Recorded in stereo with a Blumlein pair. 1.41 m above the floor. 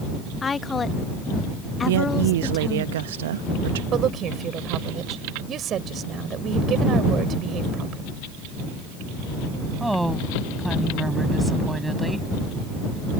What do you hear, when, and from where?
0.4 s a woman speaking: 15° left
1.9 s a woman speaking: 55° right
3.9 s a woman speaking: 30° right
9.8 s a woman speaking: 5° right